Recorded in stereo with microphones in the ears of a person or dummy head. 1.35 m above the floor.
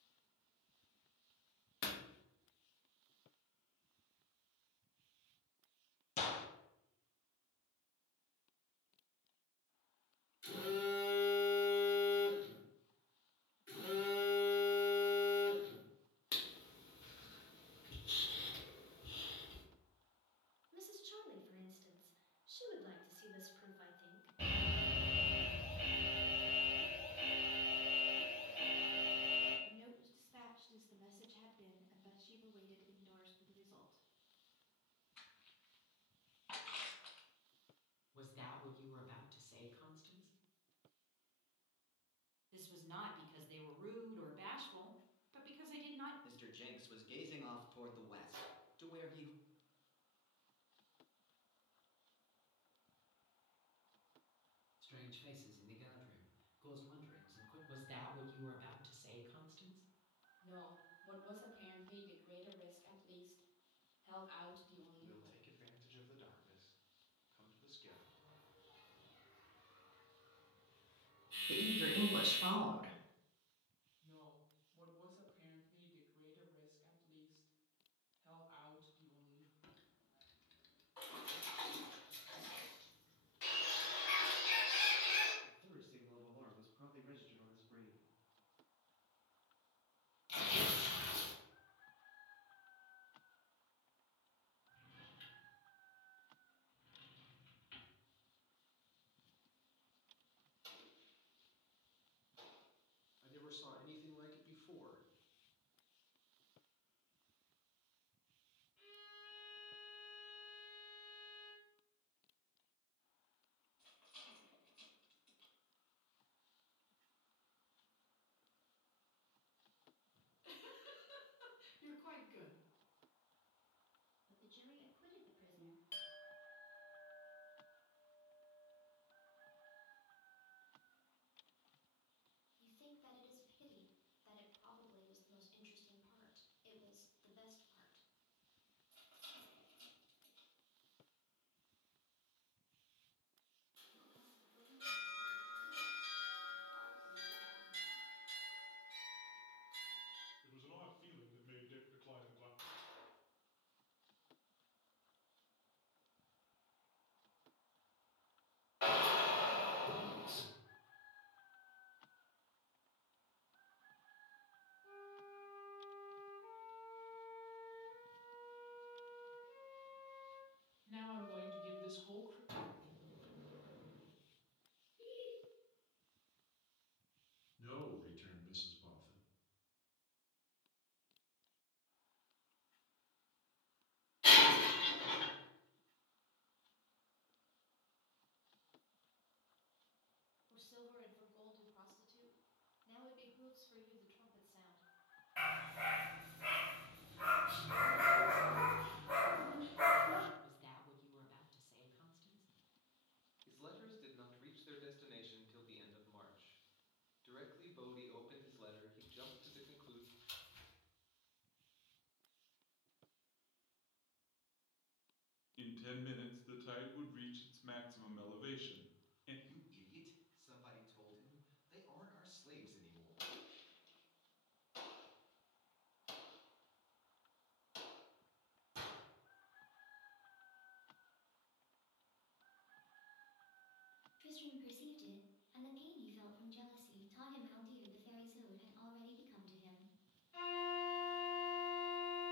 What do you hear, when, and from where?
1.8 s a door slam: 55° left (ahead or behind), 0.7 m
6.2 s a gunshot: 35° left (ahead or behind), 0.5 m
10.4 s a phone buzzing: 15° left (ahead or behind), 1.6 m
16.3 s writing: 55° left (ahead or behind), 0.8 m
20.7 s a woman speaking: 50° right (ahead or behind), 0.8 m
24.4 s an alarm: 30° right (ahead or behind), 1.0 m
29.6 s a woman speaking: 20° right (ahead or behind), 0.6 m
35.2 s crushing: 5° left (ahead or behind), 1.8 m
38.1 s a woman speaking: 80° left, 1.5 m
42.5 s a woman speaking: 60° right (ahead or behind), 0.7 m
46.2 s a man speaking: 25° left (ahead or behind), 0.7 m
48.3 s a gunshot: 70° right (ahead or behind), 0.5 m
54.8 s a man speaking: 15° left (ahead or behind), 1.3 m
57.7 s a woman speaking: 35° right (ahead or behind), 0.8 m
60.4 s a woman speaking: 75° left (ahead or behind), 1.4 m
65.0 s a man speaking: 25° left (ahead or behind), 0.5 m
67.9 s a bell: 50° right (ahead or behind), 1.3 m
71.5 s a woman speaking: 65° right (ahead or behind), 0.5 m
74.0 s a woman speaking: 25° right (ahead or behind), 1.2 m
79.6 s typing on a keyboard: 70° left (ahead or behind), 0.7 m
81.0 s a splash: 15° left (ahead or behind), 1.5 m
83.4 s a bird: 50° left (ahead or behind), 0.8 m
85.4 s a man speaking: 55° right (ahead or behind), 0.8 m
90.3 s tearing paper: 35° left (ahead or behind), 1.2 m
94.7 s a drawer: 45° left (ahead or behind), 1.2 m
100.6 s an explosion: 15° right (ahead or behind), 0.9 m
103.2 s a man speaking: 20° left (ahead or behind), 0.6 m
108.8 s a violin: 10° right (ahead or behind), 0.9 m
113.8 s a rattle: centre (ahead or behind), 1.5 m
120.1 s a giggle: 80° left, 1.1 m
124.3 s a woman speaking: 45° right (ahead or behind), 1.0 m
125.9 s a clink: 15° left (ahead or behind), 0.5 m
132.6 s a woman speaking: 70° left (ahead or behind), 0.9 m
138.9 s a rattle: 60° right (ahead or behind), 0.9 m
143.8 s a chime: 25° right (ahead or behind), 1.0 m
150.4 s a man speaking: 35° left (ahead or behind), 0.8 m
152.6 s a gunshot: 70° right (ahead or behind), 0.7 m
158.8 s a drill: 50° left (ahead or behind), 0.9 m
164.8 s a flute: 50° left (ahead or behind), 1.1 m
170.9 s a woman speaking: 5° right (ahead or behind), 1.4 m
172.5 s a sliding door: 65° right (ahead or behind), 1.1 m
175.0 s laughter: 80° left, 1.5 m
177.6 s a man speaking: 75° left (ahead or behind), 1.4 m
184.2 s breaking glass: 20° left (ahead or behind), 0.7 m
190.5 s a woman speaking: 20° left (ahead or behind), 0.7 m
195.4 s a dog barking: centre (ahead or behind), 1.2 m
200.4 s a woman speaking: 20° left (ahead or behind), 0.5 m
203.5 s a man speaking: centre (ahead or behind), 0.7 m
209.0 s sawing: 80° left, 1.5 m
215.6 s a man speaking: 65° left (ahead or behind), 0.6 m
219.4 s a man speaking: centre (ahead or behind), 1.2 m
223.2 s an explosion: 50° left (ahead or behind), 1.2 m
228.8 s a gunshot: 70° right (ahead or behind), 1.0 m
234.2 s a woman speaking: 55° left (ahead or behind), 0.9 m
240.3 s a flute: 10° left (ahead or behind), 0.8 m